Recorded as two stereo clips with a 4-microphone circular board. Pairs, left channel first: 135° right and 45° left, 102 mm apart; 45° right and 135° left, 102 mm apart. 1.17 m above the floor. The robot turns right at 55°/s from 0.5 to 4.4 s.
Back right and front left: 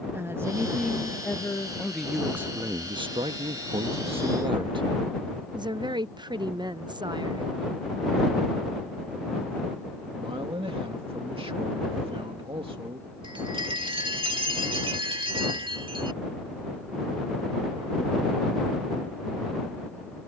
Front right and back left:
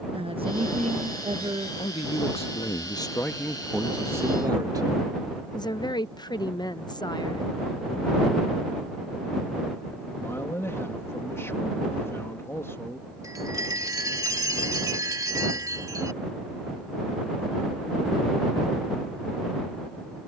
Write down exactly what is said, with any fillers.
Had anything ever How do you explain the striking point of similarity? is are very pretty men, sire. A mile and a half from the shore we found also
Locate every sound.
0.1 s a woman speaking: 110° left; by 1.7 s 175° left
1.8 s a man speaking: 60° right; by 5.0 s 85° left
5.5 s a woman speaking: straight ahead
10.1 s a man speaking: 20° left
13.2 s a chime: 80° left